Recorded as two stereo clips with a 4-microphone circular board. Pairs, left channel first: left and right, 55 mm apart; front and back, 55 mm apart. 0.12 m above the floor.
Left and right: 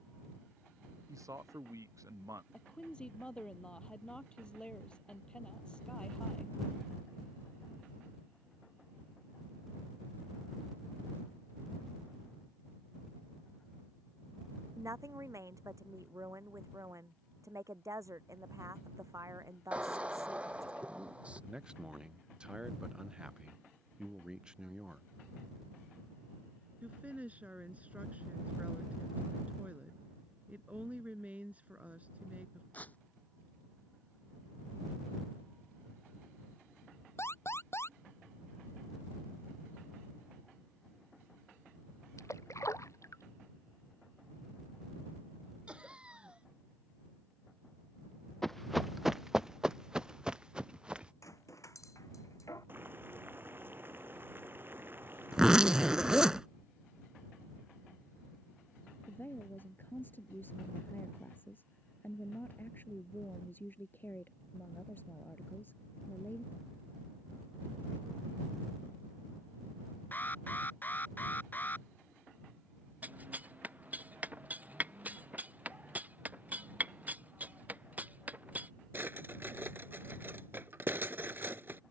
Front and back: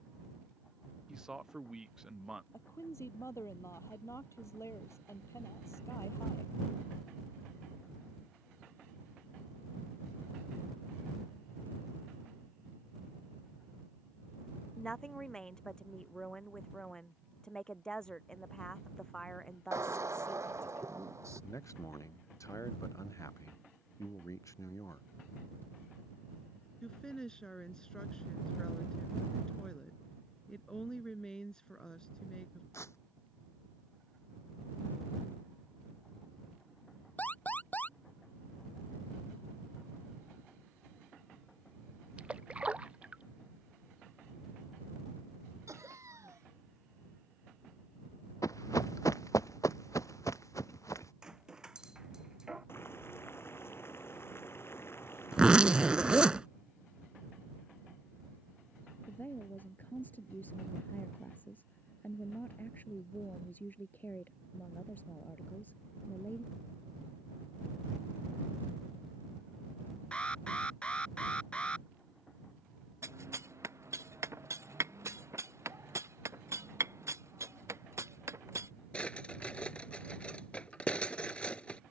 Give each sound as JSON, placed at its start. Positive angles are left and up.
{"t": 1.1, "sound": "a man speaking", "azimuth_deg": -100}
{"t": 2.5, "sound": "a woman speaking", "azimuth_deg": 20}
{"t": 14.8, "sound": "a woman speaking", "azimuth_deg": -75}
{"t": 19.7, "sound": "a drill", "azimuth_deg": -160}
{"t": 21.4, "sound": "a man speaking", "azimuth_deg": -15}
{"t": 26.8, "sound": "a woman speaking", "azimuth_deg": -65}
{"t": 32.7, "sound": "tearing paper", "azimuth_deg": 30}
{"t": 37.2, "sound": "an alarm", "azimuth_deg": 55}
{"t": 42.2, "sound": "a splash", "azimuth_deg": 110}
{"t": 45.7, "sound": "laughter", "azimuth_deg": -160}
{"t": 48.4, "sound": "running footsteps", "azimuth_deg": 5}
{"t": 51.2, "sound": "a bell", "azimuth_deg": 100}
{"t": 52.7, "sound": "boiling", "azimuth_deg": -40}
{"t": 55.3, "sound": "a zipper", "azimuth_deg": -145}
{"t": 59.1, "sound": "a woman speaking", "azimuth_deg": 45}
{"t": 70.1, "sound": "an alarm", "azimuth_deg": 60}
{"t": 73.0, "sound": "scissors", "azimuth_deg": -150}
{"t": 78.9, "sound": "a drawer", "azimuth_deg": -60}